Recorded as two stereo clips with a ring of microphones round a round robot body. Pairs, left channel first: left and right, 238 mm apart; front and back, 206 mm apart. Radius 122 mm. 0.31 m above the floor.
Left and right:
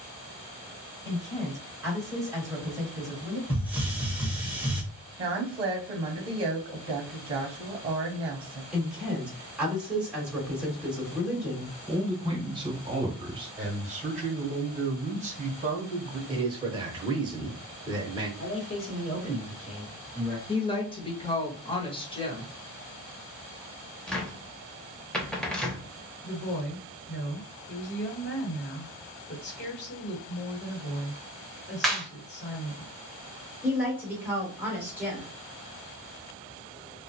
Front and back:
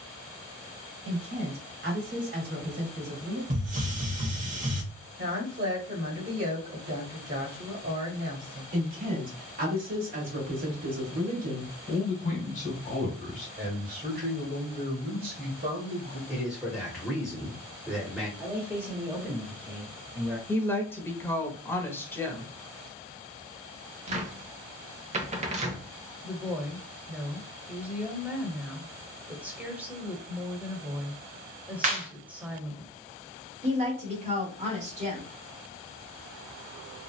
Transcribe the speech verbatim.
In Kent, Addis's as representatives of Winnipeg. John fled from under the yoke of Doctor Joshua R. Nelson. In Kent, Addis's as representatives of religion. Old acquaintance of Oliver's. And searching among their roots, he found a... It is for that reason that man... Are they facing the open market? He liked to be called Honest Jim. The boy, no, he was a young man now, but scarcely looked more than a boy, assented silently. He liked to be called Honest Jim.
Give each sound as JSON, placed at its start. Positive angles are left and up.
{"t": 1.1, "sound": "a woman speaking", "azimuth_deg": -165, "distance_m": 1.6}
{"t": 3.5, "sound": "a hiss", "azimuth_deg": -170, "distance_m": 0.8}
{"t": 5.2, "sound": "a woman speaking", "azimuth_deg": -155, "distance_m": 1.5}
{"t": 8.7, "sound": "a woman speaking", "azimuth_deg": -175, "distance_m": 1.5}
{"t": 11.9, "sound": "a man speaking", "azimuth_deg": -30, "distance_m": 1.3}
{"t": 13.6, "sound": "a man speaking", "azimuth_deg": -145, "distance_m": 1.4}
{"t": 16.3, "sound": "a man speaking", "azimuth_deg": -100, "distance_m": 0.9}
{"t": 18.4, "sound": "a man speaking", "azimuth_deg": 105, "distance_m": 1.0}
{"t": 20.5, "sound": "a woman speaking", "azimuth_deg": 65, "distance_m": 0.8}
{"t": 24.1, "sound": "a cupboard door", "azimuth_deg": 175, "distance_m": 0.7}
{"t": 26.2, "sound": "a woman speaking", "azimuth_deg": 100, "distance_m": 1.1}
{"t": 31.8, "sound": "a clap", "azimuth_deg": 180, "distance_m": 1.0}
{"t": 33.6, "sound": "a woman speaking", "azimuth_deg": -170, "distance_m": 1.3}